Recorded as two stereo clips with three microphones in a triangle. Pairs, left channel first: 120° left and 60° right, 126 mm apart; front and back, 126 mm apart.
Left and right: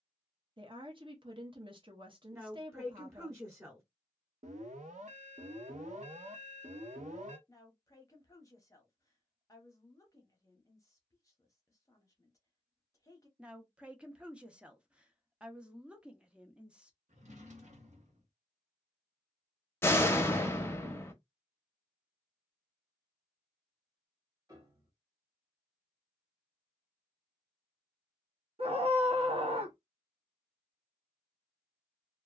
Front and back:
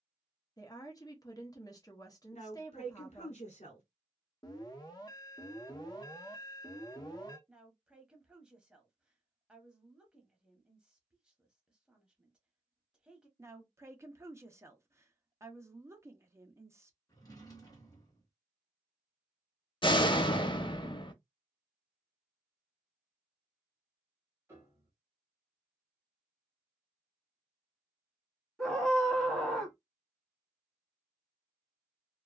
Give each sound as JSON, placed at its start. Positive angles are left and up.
{"t": 0.6, "sound": "a woman speaking", "azimuth_deg": -45, "distance_m": 0.8}
{"t": 2.3, "sound": "a woman speaking", "azimuth_deg": 15, "distance_m": 1.2}
{"t": 4.4, "sound": "an alarm", "azimuth_deg": -55, "distance_m": 0.7}
{"t": 7.5, "sound": "a woman speaking", "azimuth_deg": 105, "distance_m": 0.9}
{"t": 13.4, "sound": "a woman speaking", "azimuth_deg": -135, "distance_m": 0.7}
{"t": 17.1, "sound": "a drawer", "azimuth_deg": -60, "distance_m": 1.1}
{"t": 19.8, "sound": "a door slam", "azimuth_deg": 50, "distance_m": 0.5}
{"t": 24.5, "sound": "a piano", "azimuth_deg": -115, "distance_m": 1.1}
{"t": 28.6, "sound": "a scream", "azimuth_deg": -85, "distance_m": 1.1}